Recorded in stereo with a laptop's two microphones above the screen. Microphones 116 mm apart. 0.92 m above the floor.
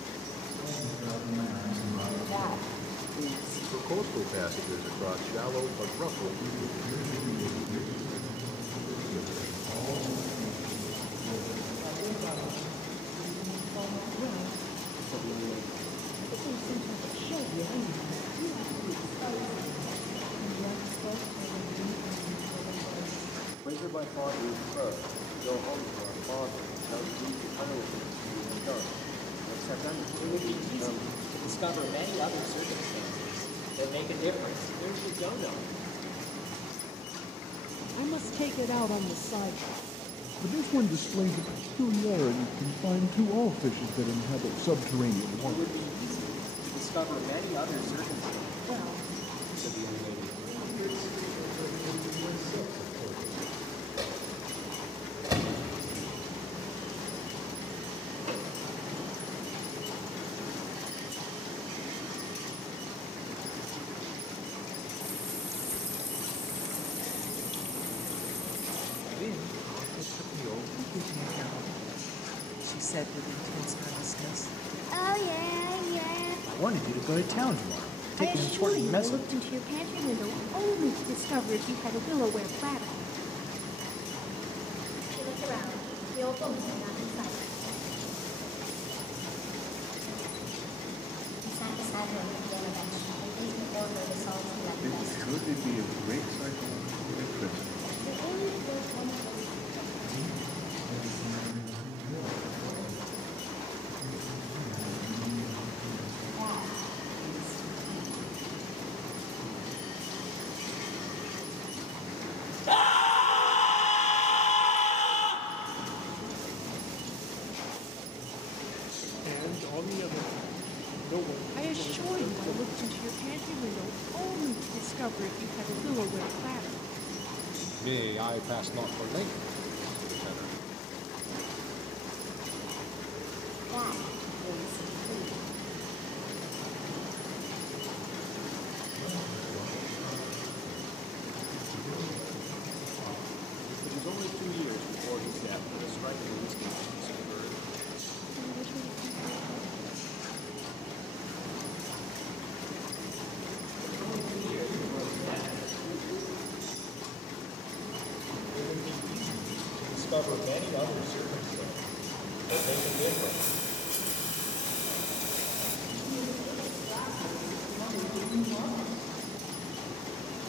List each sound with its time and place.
0.5 s a man speaking: 45° right (ahead or behind), 7.5 m
2.3 s a woman speaking: 35° left (ahead or behind), 1.5 m
3.7 s a man speaking: 30° right (ahead or behind), 0.6 m
6.4 s a man speaking: 5° right (ahead or behind), 7 m
11.8 s a woman speaking: 55° right (ahead or behind), 3.5 m
14.2 s a man speaking: 55° left (ahead or behind), 1.0 m
18.4 s a woman speaking: 45° left (ahead or behind), 2.5 m
20.4 s a woman speaking: 70° left (ahead or behind), 1.4 m
23.6 s a man speaking: 40° left (ahead or behind), 1.8 m
30.2 s a man speaking: 60° left (ahead or behind), 1.8 m
34.8 s a man speaking: 65° left (ahead or behind), 0.9 m
38.0 s a woman speaking: 60° left (ahead or behind), 0.6 m
40.4 s a man speaking: 25° left (ahead or behind), 0.5 m
45.5 s a man speaking: 35° left (ahead or behind), 2 m
48.6 s a man speaking: 50° right (ahead or behind), 2.5 m
50.4 s a man speaking: 75° right (ahead or behind), 4 m
54.0 s a microwave: 30° right (ahead or behind), 3 m
58.3 s a gunshot: 75° right (ahead or behind), 1.1 m
65.0 s a running tap: 70° right (ahead or behind), 1.1 m
69.1 s a man speaking: 10° left (ahead or behind), 0.7 m
70.8 s a woman speaking: 25° left (ahead or behind), 0.9 m
74.9 s singing: 25° left (ahead or behind), 0.6 m
76.5 s a man speaking: 25° left (ahead or behind), 0.6 m
78.2 s a woman speaking: 15° right (ahead or behind), 1.3 m
85.1 s a woman speaking: 5° left (ahead or behind), 4.5 m
91.4 s a woman speaking: 30° left (ahead or behind), 5 m
94.8 s a man speaking: 15° right (ahead or behind), 2 m
98.0 s a woman speaking: 55° left (ahead or behind), 1.7 m
100.0 s a man speaking: 85° right, 10 m
106.3 s a woman speaking: 50° right (ahead or behind), 5.5 m
112.7 s a scream: 75° left (ahead or behind), 1.0 m
119.2 s a man speaking: 65° left (ahead or behind), 0.8 m
121.6 s a woman speaking: centre (ahead or behind), 0.8 m
127.6 s a man speaking: 45° right (ahead or behind), 0.6 m
133.7 s a woman speaking: 40° right (ahead or behind), 2.5 m
138.9 s a man speaking: 80° left, 3.5 m
143.8 s a man speaking: 50° left (ahead or behind), 1.1 m
148.4 s a woman speaking: 10° left (ahead or behind), 0.7 m
153.8 s a man speaking: 30° right (ahead or behind), 9 m
155.8 s a child speaking: 50° left (ahead or behind), 5.5 m
158.5 s a man speaking: 65° left (ahead or behind), 3.5 m
162.5 s breathing: 80° left, 1.7 m
165.9 s a woman speaking: 45° left (ahead or behind), 4 m